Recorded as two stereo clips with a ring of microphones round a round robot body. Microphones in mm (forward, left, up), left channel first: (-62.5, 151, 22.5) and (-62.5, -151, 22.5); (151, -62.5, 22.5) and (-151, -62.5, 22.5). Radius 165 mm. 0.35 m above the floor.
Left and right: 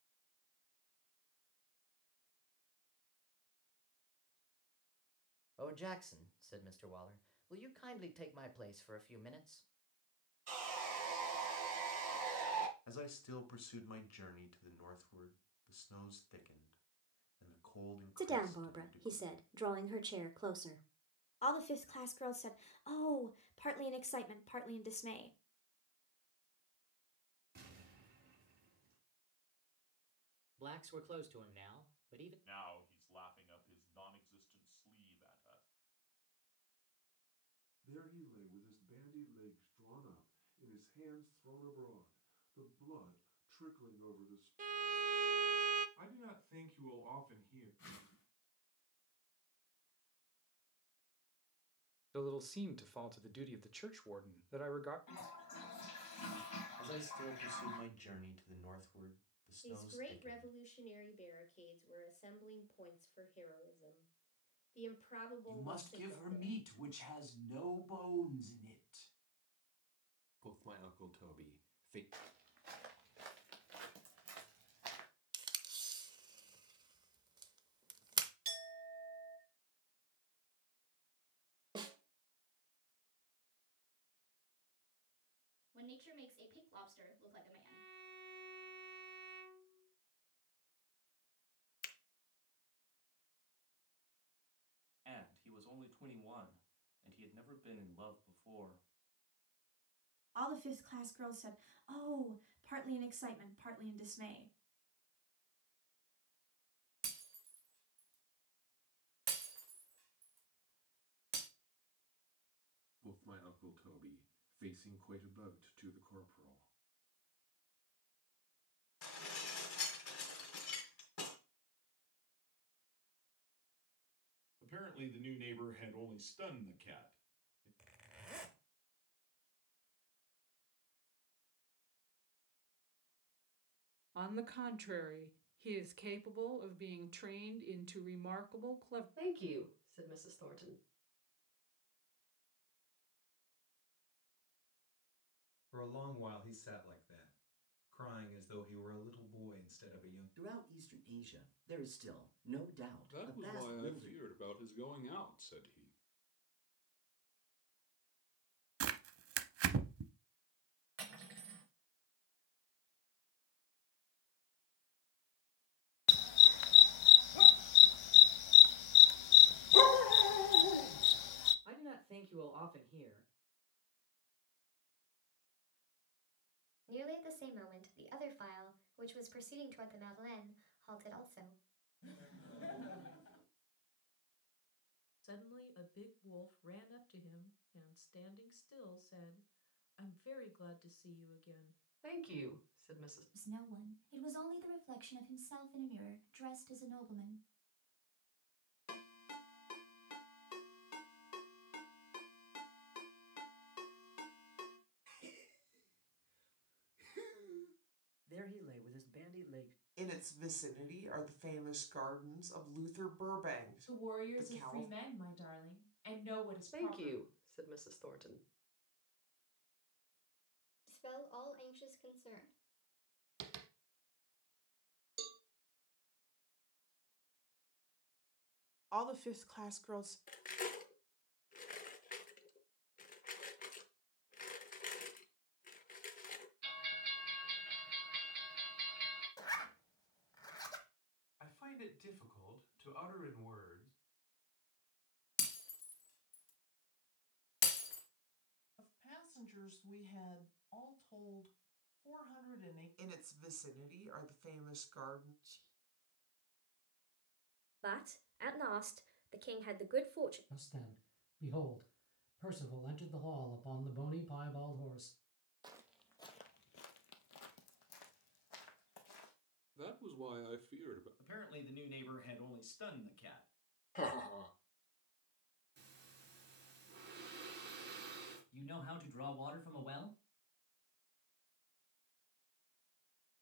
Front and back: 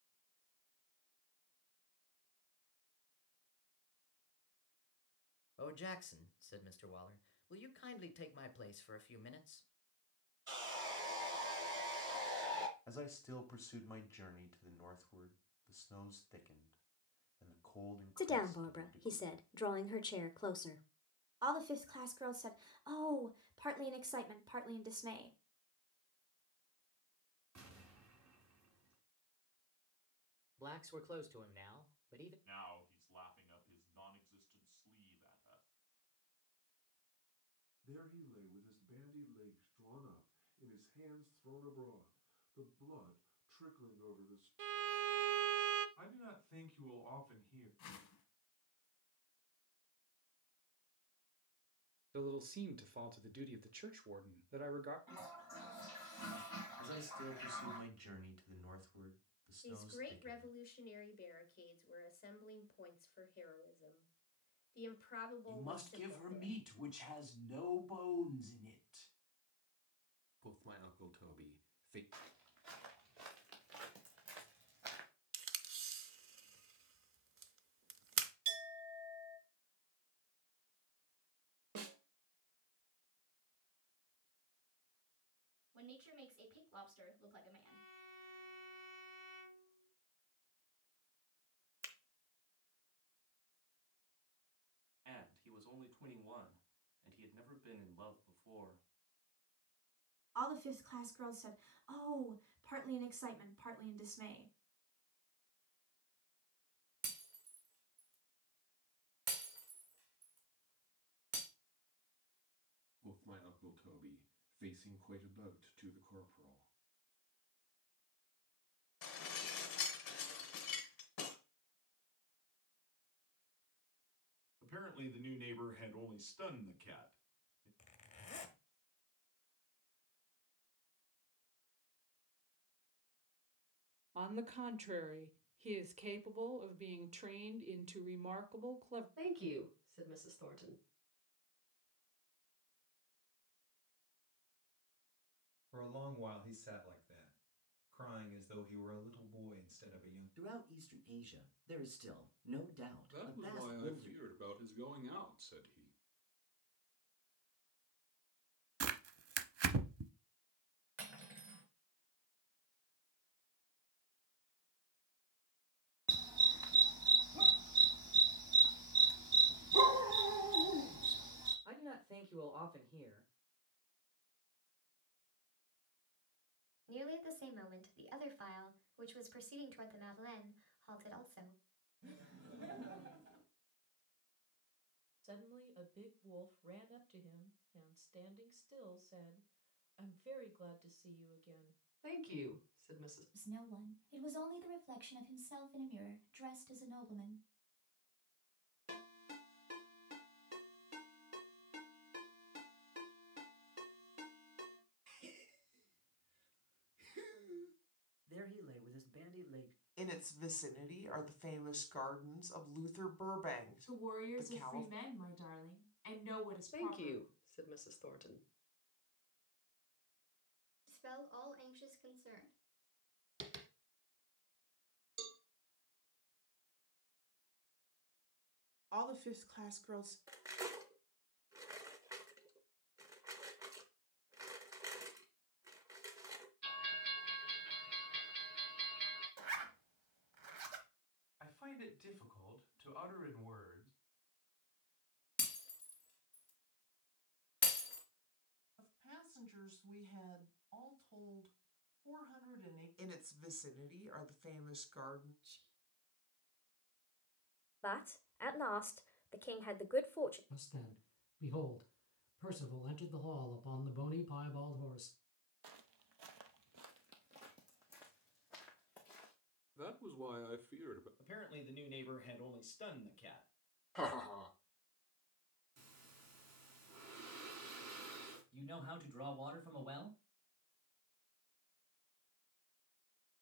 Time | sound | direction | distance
5.6 | a man speaking | 5° left | 0.9 m
10.5 | sawing | 130° right | 3.5 m
12.9 | a man speaking | 80° left | 1.3 m
18.2 | a woman speaking | 45° right | 0.8 m
21.4 | a woman speaking | 120° left | 0.9 m
27.6 | an explosion | 150° right | 4 m
30.6 | a man speaking | 115° right | 1.2 m
32.5 | a man speaking | 175° left | 2 m
37.8 | a man speaking | 140° right | 3 m
44.6 | a violin | 155° right | 0.7 m
46.0 | a man speaking | 150° right | 3.5 m
47.8 | a whoosh | 35° left | 1.5 m
52.1 | a man speaking | straight behind | 1.0 m
55.1 | a toilet flushing | 100° left | 2.5 m
56.8 | a man speaking | 155° left | 2 m
59.6 | a woman speaking | 35° left | 1.2 m
65.5 | a man speaking | 90° left | 2.5 m
70.4 | a man speaking | 145° right | 1.2 m
72.1 | footsteps | 155° right | 3.5 m
75.3 | tape being pulled | 160° right | 0.7 m
78.5 | a clink | 135° right | 5 m
81.8 | a snare drum | 160° right | 1.1 m
85.7 | a woman speaking | 145° right | 4 m
87.6 | a violin | 145° right | 3 m
91.8 | a finger snap | 105° left | 0.6 m
95.0 | a man speaking | 155° right | 2.5 m
100.3 | a woman speaking | 155° right | 3 m
107.0 | breaking glass | 140° right | 3.5 m
113.0 | a man speaking | 130° right | 5 m
119.0 | dishes clattering | 45° left | 1.5 m
124.6 | a man speaking | 160° right | 3.5 m
127.8 | a zipper | 5° right | 1.1 m
134.2 | a woman speaking | 125° right | 1.0 m
139.2 | a woman speaking | 135° right | 2.5 m
145.7 | a man speaking | 115° left | 2.5 m
150.4 | a man speaking | 140° right | 3.5 m
153.1 | a man speaking | 140° left | 1.0 m
158.8 | tearing paper | 135° right | 0.7 m
161.0 | cutlery clinking | 135° right | 3 m
166.1 | a dog barking | 100° left | 0.6 m
171.7 | a man speaking | 125° right | 1.5 m
176.9 | a woman speaking | 140° right | 2.5 m
182.0 | laughter | 125° left | 2 m
185.2 | a woman speaking | 115° left | 1.5 m
192.0 | a woman speaking | 175° right | 2.5 m
193.3 | a woman speaking | 130° right | 3 m
198.9 | a ringtone | 110° left | 2 m
205.1 | a gasp | 150° right | 4 m
208.3 | a man speaking | 140° right | 1.4 m
210.0 | a woman speaking | 80° right | 1.5 m
213.9 | a woman speaking | 45° left | 2.5 m
216.7 | a woman speaking | 5° left | 1.0 m
220.9 | a woman speaking | 150° left | 1.6 m
223.4 | tapping | 125° right | 0.9 m
225.2 | a cowbell | 150° right | 0.7 m
228.9 | a woman speaking | straight behind | 1.0 m
230.3 | cutlery clinking | 110° left | 0.6 m
236.6 | a bell | 125° right | 4.5 m
239.4 | a zipper | 170° left | 1.2 m
241.4 | a man speaking | 90° left | 3 m
245.4 | breaking glass | 85° left | 2 m
248.8 | a woman speaking | 155° left | 2.5 m
253.0 | a woman speaking | 110° right | 1.9 m
255.4 | whispering | 160° right | 1.0 m
257.8 | a man speaking | 75° right | 0.9 m
260.5 | a man speaking | 25° left | 1.5 m
265.6 | footsteps | 165° right | 0.9 m
269.8 | a man speaking | 110° right | 0.9 m
271.2 | a man speaking | 65° left | 1.6 m
273.9 | laughter | 85° left | 0.9 m
275.8 | breathing | 145° right | 2.5 m
278.5 | a man speaking | 105° left | 2.5 m